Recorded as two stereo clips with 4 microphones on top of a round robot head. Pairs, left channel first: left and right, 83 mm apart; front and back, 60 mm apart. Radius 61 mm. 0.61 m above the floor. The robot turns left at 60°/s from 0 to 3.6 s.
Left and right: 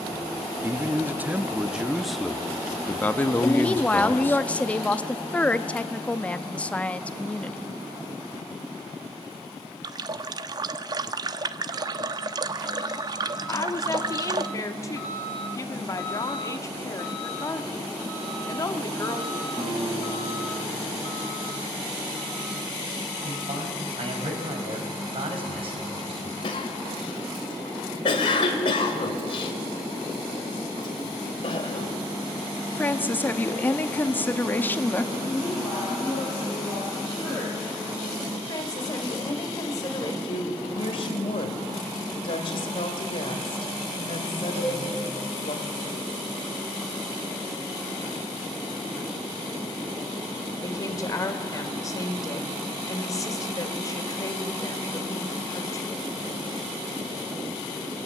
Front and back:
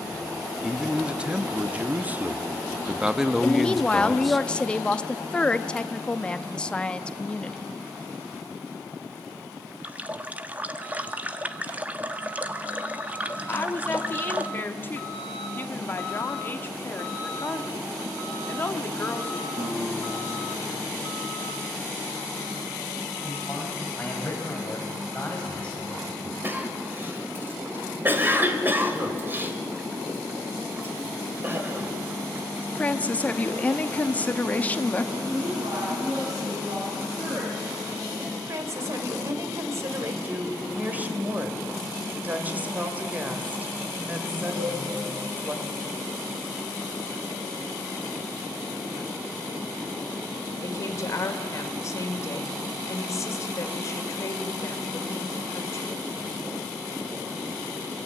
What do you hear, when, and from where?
0.6 s a man speaking: 95° right, 0.8 m; by 4.4 s 85° left, 0.8 m
3.4 s a woman speaking: 55° left, 0.6 m; by 7.6 s 45° left, 0.6 m
9.8 s a running tap: 115° right, 0.6 m
13.5 s a woman speaking: 50° left, 1.4 m
19.6 s a guitar: 155° right, 6 m
23.2 s a man speaking: 75° right, 3.5 m
26.4 s a cough: 125° left, 2.5 m
32.8 s a woman speaking: 45° left, 1.3 m
35.1 s a woman speaking: straight behind, 5.5 m
38.5 s a woman speaking: 140° left, 2.5 m
40.2 s a woman speaking: 120° left, 2.5 m
44.5 s a cowbell: 105° right, 5.5 m
50.6 s a woman speaking: 40° left, 2.5 m